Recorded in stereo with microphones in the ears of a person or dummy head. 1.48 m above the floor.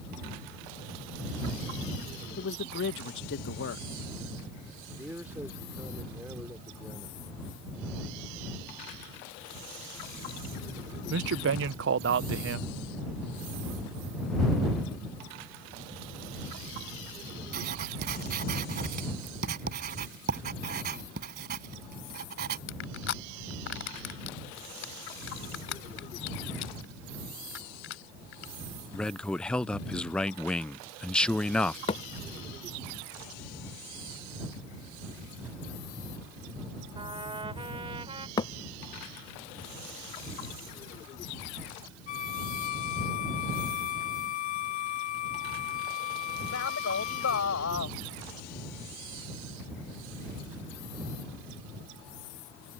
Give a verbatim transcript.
It was the bridge which did the work. Mister Benyon called out to him. Redcoat held up his right wing, and sure enough, found the golden ball.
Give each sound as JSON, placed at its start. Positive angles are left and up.
{"t": 2.4, "sound": "a man speaking", "side_deg": 65}
{"t": 5.0, "sound": "a man speaking", "side_deg": -10}
{"t": 11.1, "sound": "a man speaking", "side_deg": -75}
{"t": 17.5, "sound": "writing", "side_deg": -55}
{"t": 22.7, "sound": "crushing", "side_deg": 70}
{"t": 28.9, "sound": "a man speaking", "side_deg": 5}
{"t": 31.9, "sound": "a thud", "side_deg": 35}
{"t": 37.0, "sound": "a trumpet", "side_deg": -30}
{"t": 38.4, "sound": "a thud", "side_deg": 20}
{"t": 42.1, "sound": "a violin", "side_deg": 45}
{"t": 46.4, "sound": "a man speaking", "side_deg": 90}